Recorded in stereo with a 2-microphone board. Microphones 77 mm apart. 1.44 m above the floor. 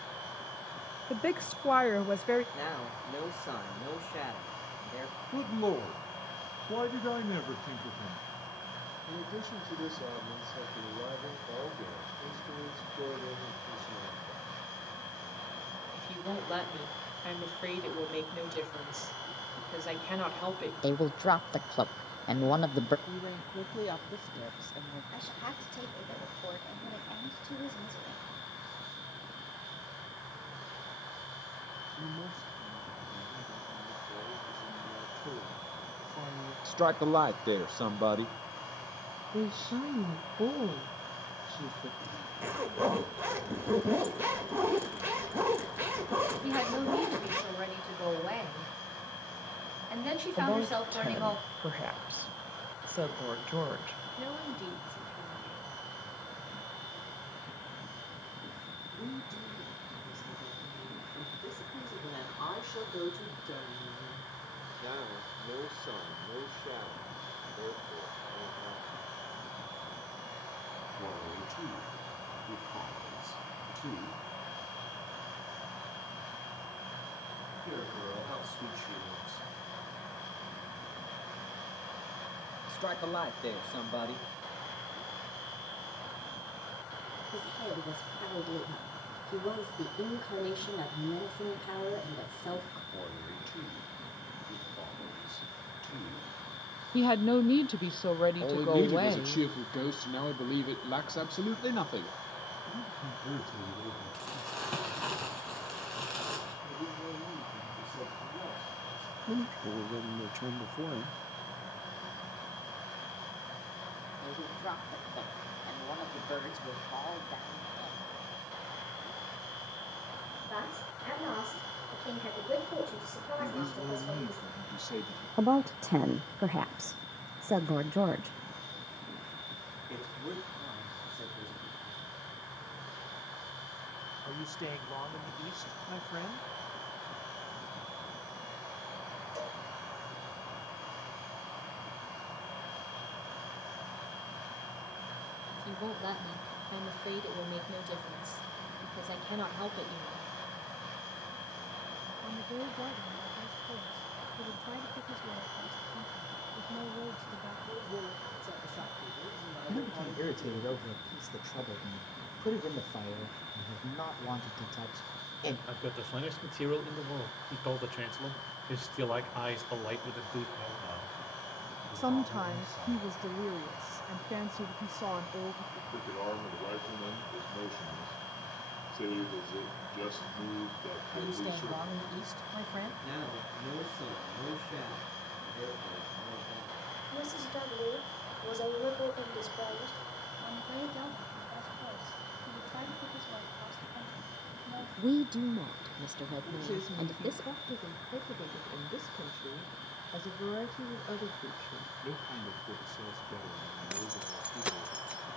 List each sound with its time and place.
1.1 s a woman speaking: 15° left (ahead or behind), 0.5 m
2.5 s a man speaking: 35° left (ahead or behind), 2 m
5.3 s a man speaking: 55° left (ahead or behind), 1.6 m
9.1 s a man speaking: 55° right (ahead or behind), 5 m
15.9 s a woman speaking: 5° left (ahead or behind), 3 m
20.8 s a man speaking: 75° left (ahead or behind), 0.6 m
23.1 s a woman speaking: 65° left (ahead or behind), 0.8 m
25.1 s a woman speaking: 90° left, 3.5 m
32.0 s a man speaking: 70° right (ahead or behind), 1.3 m
36.6 s a man speaking: 70° right (ahead or behind), 0.7 m
39.3 s a woman speaking: 70° right (ahead or behind), 1.9 m
42.0 s a zipper: 30° right (ahead or behind), 2.5 m
46.4 s a woman speaking: 15° right (ahead or behind), 5 m
50.4 s a woman speaking: 20° right (ahead or behind), 1.2 m
54.2 s a woman speaking: 20° right (ahead or behind), 3 m
58.9 s a woman speaking: 55° left (ahead or behind), 7 m
64.8 s a man speaking: 85° right, 1.9 m
71.0 s a man speaking: 55° left (ahead or behind), 3.5 m
77.6 s a man speaking: 40° right (ahead or behind), 7 m
82.7 s a man speaking: 75° left (ahead or behind), 2.5 m
87.3 s a woman speaking: 85° left, 5 m
92.9 s a man speaking: 70° left (ahead or behind), 3.5 m
96.9 s a woman speaking: 85° left, 0.5 m
98.4 s a man speaking: 75° left (ahead or behind), 1.4 m
102.7 s a man speaking: 65° left (ahead or behind), 3.5 m
104.1 s crumpling: 5° left (ahead or behind), 8.5 m
106.6 s a man speaking: 25° left (ahead or behind), 4.5 m
109.3 s a man speaking: 40° right (ahead or behind), 0.6 m
114.2 s a man speaking: 75° left (ahead or behind), 4 m
120.5 s a man speaking: 10° left (ahead or behind), 9 m
123.4 s a man speaking: 55° left (ahead or behind), 1.6 m
125.4 s a woman speaking: 35° right (ahead or behind), 0.5 m
129.9 s a man speaking: 15° right (ahead or behind), 9.5 m
134.2 s a man speaking: 50° left (ahead or behind), 1.2 m
139.3 s a cowbell: 45° right (ahead or behind), 5 m
145.5 s a woman speaking: 80° right, 2 m
152.2 s a woman speaking: 55° right (ahead or behind), 1.3 m
157.7 s a man speaking: 30° right (ahead or behind), 7 m
159.7 s a man speaking: 60° left (ahead or behind), 2 m
165.7 s a man speaking: 5° right (ahead or behind), 2.5 m
170.6 s a man speaking: 20° right (ahead or behind), 9.5 m
171.9 s a woman speaking: 50° right (ahead or behind), 0.6 m
175.7 s a man speaking: 85° left, 4 m
181.1 s a man speaking: 55° right (ahead or behind), 1.5 m
183.0 s a man speaking: 10° right (ahead or behind), 9 m
187.1 s a woman speaking: 60° left (ahead or behind), 4 m
190.4 s a woman speaking: 65° right (ahead or behind), 6 m
195.0 s a woman speaking: 75° right (ahead or behind), 0.7 m
196.4 s a woman speaking: 60° left (ahead or behind), 1.8 m
202.0 s a man speaking: 20° left (ahead or behind), 1.3 m
203.9 s keys jangling: 15° right (ahead or behind), 0.8 m